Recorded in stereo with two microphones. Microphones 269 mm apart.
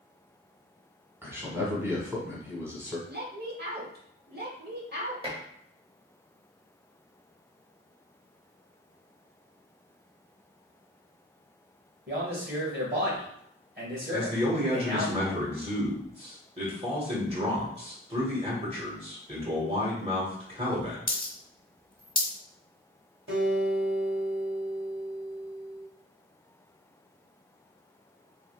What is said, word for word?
I shall never be a footman, he was a servant. Let me out! Let me out! They almost serve their body, and they serve. As the oleaginous matter exudes, it falls in drops through the apertures into a wide-mouthed calabash.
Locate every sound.
1.2 s a man speaking: 10° right (ahead or behind), 1.2 m
3.1 s a woman speaking: 40° right (ahead or behind), 1.1 m
5.2 s dishes clattering: 20° right (ahead or behind), 1.2 m
12.1 s a man speaking: 40° right (ahead or behind), 1.8 m
14.1 s a man speaking: 25° right (ahead or behind), 1.4 m
21.1 s a dropped coin: 35° left (ahead or behind), 0.7 m
23.3 s a guitar: 55° right (ahead or behind), 1.8 m